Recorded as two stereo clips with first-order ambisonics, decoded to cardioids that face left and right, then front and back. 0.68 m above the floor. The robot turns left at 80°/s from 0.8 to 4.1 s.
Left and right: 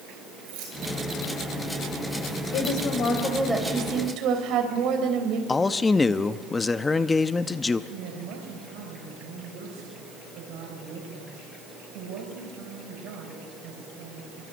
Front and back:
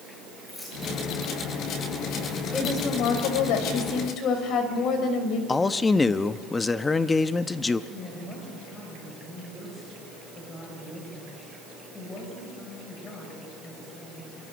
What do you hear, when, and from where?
0.5 s keys jangling: 80° right, 8 m
2.5 s a woman speaking: 80° left, 3.5 m; by 5.4 s 50° right, 3.5 m
5.5 s a man speaking: 45° left, 0.5 m
7.9 s a woman speaking: 70° right, 4.5 m